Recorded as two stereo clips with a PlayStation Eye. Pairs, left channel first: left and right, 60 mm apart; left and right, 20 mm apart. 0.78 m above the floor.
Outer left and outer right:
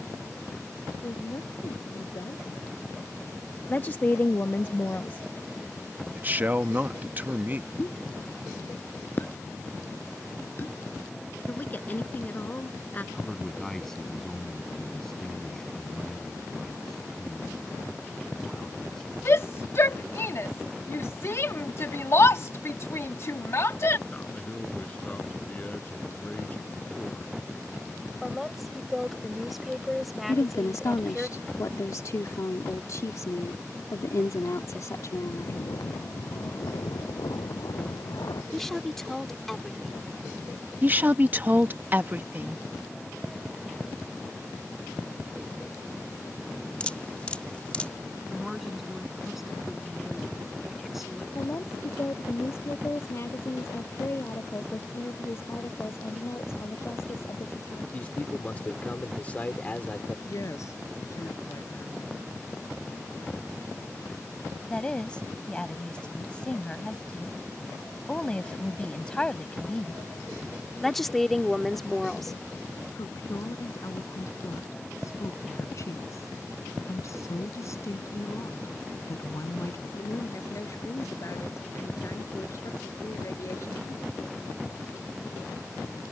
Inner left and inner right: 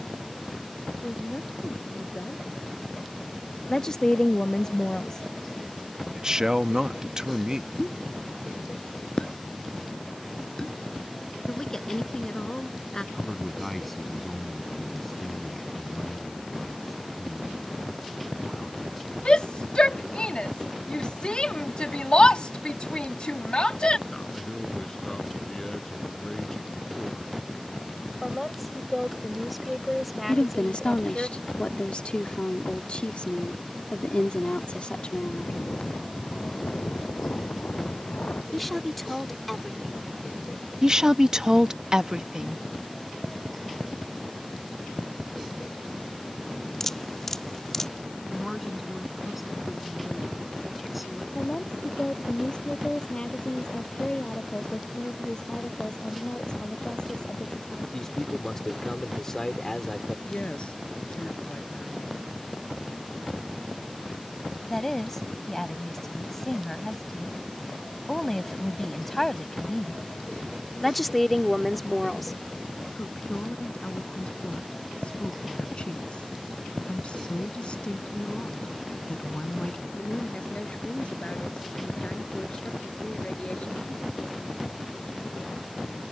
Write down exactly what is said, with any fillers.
Legislating women's morals. It shall not deter me. Could we get anything at all? After covered with ice, it was only to distinguish the land of Mister Enos, you seem to be lost between two mountains. Now the hill was stopped at the edge of a raging torrent. For months he filled the newspapers, magazines, and astonished what those two fine old chiefs knew of the ins and outs of such matters. He shall be told everything. He shall be told everything. The margins were constantly renewed. Excellent. For months he filled the newspapers, magazines, and periodicals with interviews, articles, and notes on the justice of the society. These people must have come into sight as I felt. Yes, we are quite ready. That is, he added hastily, seeing her hesitate, only if it would be entirely convenient. Legislating women's morals. Her pure and eloquent flush opened her cheeks, and so distinctly lost that one might... The moon has no screens about it, and is going to obstruct the clear radiation of the sun.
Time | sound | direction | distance
1.0 | a woman speaking | 55° left (ahead or behind) | ?
3.7 | a woman speaking | 35° left (ahead or behind) | ?
6.2 | a man speaking | 30° right (ahead or behind) | ?
7.8 | a pop | 35° left (ahead or behind) | ?
11.5 | a woman speaking | 30° left (ahead or behind) | ?
13.1 | a man speaking | 10° left (ahead or behind) | ?
19.2 | a shout | 45° left (ahead or behind) | ?
24.1 | a man speaking | 30° left (ahead or behind) | ?
28.2 | a woman speaking | 5° right (ahead or behind) | ?
30.3 | a woman speaking | 65° left (ahead or behind) | ?
35.2 | snoring | 85° left | ?
38.5 | a woman speaking | 5° left (ahead or behind) | ?
40.8 | a woman speaking | 35° right (ahead or behind) | ?
46.8 | dripping | 20° left (ahead or behind) | ?
48.3 | a woman speaking | 5° right (ahead or behind) | ?
51.4 | a woman speaking | 45° left (ahead or behind) | ?
57.9 | a man speaking | 30° left (ahead or behind) | ?
60.2 | a woman speaking | 55° left (ahead or behind) | ?
64.7 | a woman speaking | 15° left (ahead or behind) | ?
70.8 | a woman speaking | 5° left (ahead or behind) | ?
73.0 | a woman speaking | 55° left (ahead or behind) | ?
79.9 | a woman speaking | 60° left (ahead or behind) | ?